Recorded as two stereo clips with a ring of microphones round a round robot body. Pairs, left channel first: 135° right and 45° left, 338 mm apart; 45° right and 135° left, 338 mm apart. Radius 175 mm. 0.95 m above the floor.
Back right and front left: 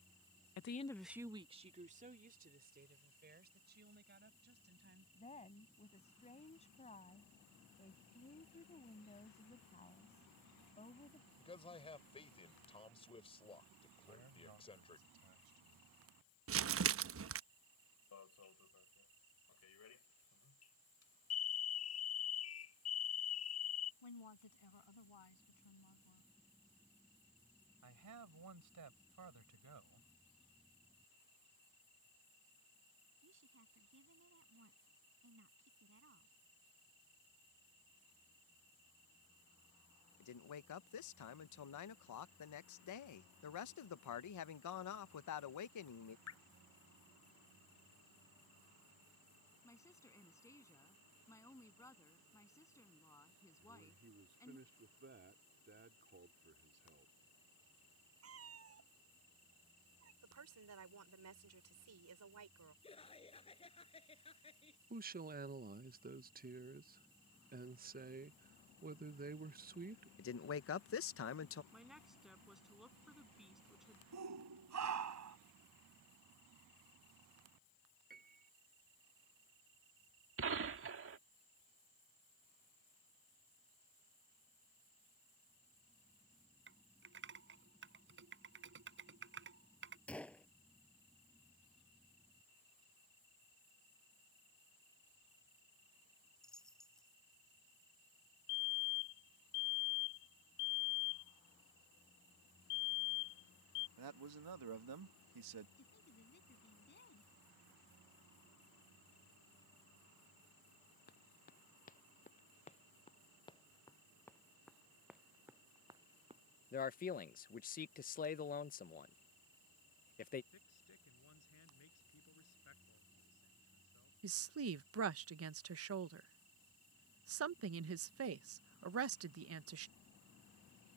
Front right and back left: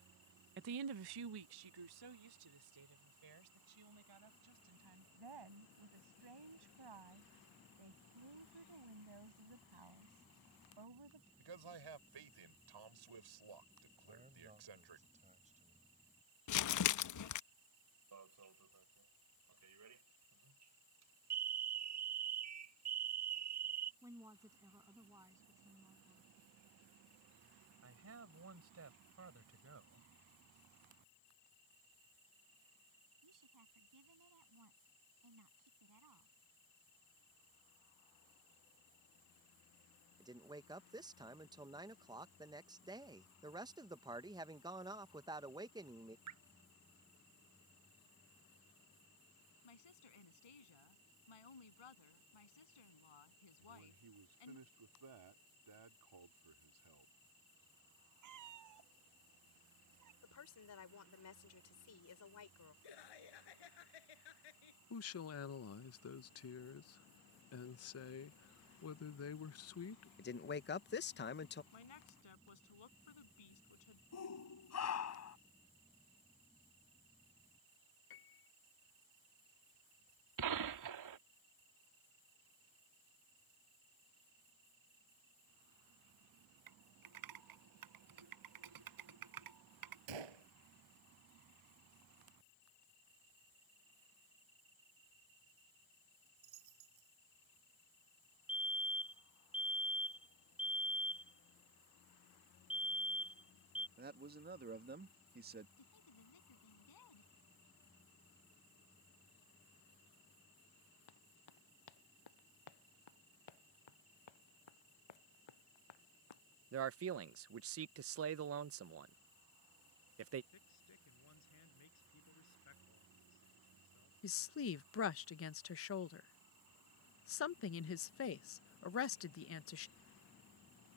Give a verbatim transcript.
At the end of a few weeks, she grew so used to this state of affairs that she only got up just in time. Then, with a strange cry, they flew through the windows of the palace, over the... Because I have faith in Tom Swift's luck, declared the eccentric. Okay, you ready? Mm-hmm. When was it ever otherwise between my brothers? I have one step farther to go. You should have forgiven it at once and not kicked it at all. I didn't wake up this time until nine o'clock the next day, the rest of the party having gone off without awakening me. My sister Anastasia, my only brother, my sister-in-law, his wife... When he was finished with that, Dad called for his help. The person that I want the messenger to see is a white girl. Who shall analyze those tears and say whether they were sweet? I didn't wake up this time until... My next step was to look for the beast which had... That was another of them, he said. There are feelings which seek to slay the lonesome one. If they... Thick stick in one's hand makes people respectful. His sleeve brushed against her shoulder. Something in his face arrested the Antish...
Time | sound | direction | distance
0.6 | a woman speaking | 170° right | ?
5.2 | a woman speaking | 155° left | ?
11.4 | a man speaking | 150° left | ?
14.1 | a man speaking | 65° left | ?
16.5 | crumpling | 5° right | ?
18.1 | an alarm | straight behind | ?
24.0 | a woman speaking | 145° right | ?
27.8 | a man speaking | 85° left | ?
33.2 | a woman speaking | 100° left | ?
40.2 | a man speaking | 150° right | ?
46.3 | dripping | 175° left | ?
49.6 | a woman speaking | 55° right | ?
53.6 | a man speaking | 105° left | ?
58.2 | a cat meowing | 95° left | ?
60.2 | a woman speaking | straight ahead | ?
62.8 | laughter | 60° right | ?
64.9 | a woman speaking | 15° right | ?
70.2 | a man speaking | 95° right | ?
71.7 | a woman speaking | 45° right | ?
74.1 | a shout | straight ahead | ?
78.1 | a piano | 20° right | ?
80.4 | a gunshot | 100° left | ?
86.7 | typing on a keyboard | 105° left | ?
90.1 | a gunshot | 140° left | ?
96.3 | a dropped coin | 135° left | ?
98.5 | a fire alarm | 140° right | ?
104.0 | a man speaking | 75° left | ?
105.8 | a woman speaking | 75° right | ?
111.1 | running footsteps | 70° right | ?
116.7 | a man speaking | 170° left | ?
120.5 | a man speaking | 90° right | ?
124.2 | a woman speaking | straight ahead | ?